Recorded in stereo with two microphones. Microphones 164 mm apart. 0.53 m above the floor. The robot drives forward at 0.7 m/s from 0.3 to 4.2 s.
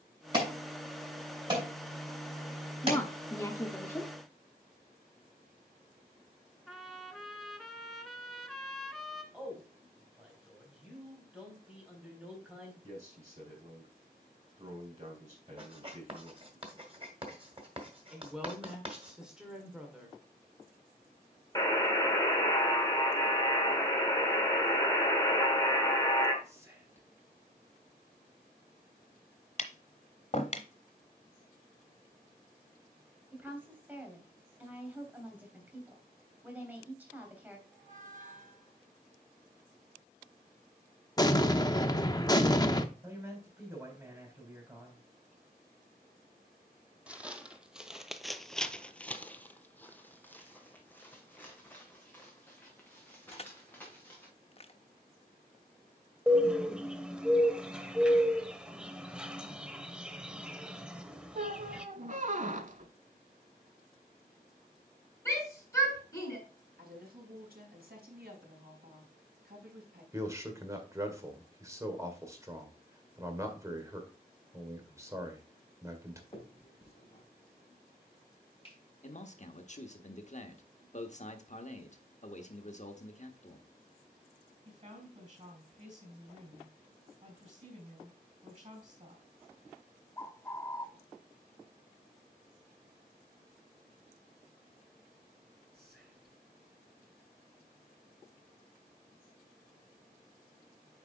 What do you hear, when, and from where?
0.3 s an alarm: 25° right (ahead or behind), 6 m; by 3.0 s 35° right (ahead or behind), 4.5 m
2.8 s a woman speaking: 15° left (ahead or behind), 0.8 m
6.7 s a trumpet: centre (ahead or behind), 0.9 m
9.3 s a man speaking: 5° right (ahead or behind), 4 m
12.8 s a man speaking: 45° right (ahead or behind), 3 m
15.6 s writing: 35° right (ahead or behind), 1.8 m
18.1 s a woman speaking: 5° right (ahead or behind), 1.7 m
21.6 s a buzzer: 20° left (ahead or behind), 2.0 m
26.4 s whispering: 15° right (ahead or behind), 3 m
29.6 s tapping: 45° left (ahead or behind), 1.0 m
33.3 s a woman speaking: 10° right (ahead or behind), 2.5 m
37.7 s a squeak: 55° right (ahead or behind), 3 m
41.2 s an explosion: 25° left (ahead or behind), 0.6 m
43.0 s a man speaking: 15° right (ahead or behind), 3.5 m
47.1 s footsteps: 5° right (ahead or behind), 1.0 m; by 54.3 s 10° left (ahead or behind), 3 m
53.3 s crushing: 40° left (ahead or behind), 0.6 m
56.3 s a bird: 5° right (ahead or behind), 0.7 m
61.4 s a squeak: 50° right (ahead or behind), 0.6 m
65.2 s a shout: 20° left (ahead or behind), 5 m
66.8 s a woman speaking: 70° right (ahead or behind), 3.5 m
70.1 s a man speaking: 20° right (ahead or behind), 1.8 m
76.3 s a finger snap: 35° left (ahead or behind), 3.5 m
79.0 s a man speaking: 45° left (ahead or behind), 1.1 m
84.7 s a woman speaking: 45° right (ahead or behind), 4 m
90.2 s a bird: 15° left (ahead or behind), 1.0 m
95.7 s whispering: 80° right, 5 m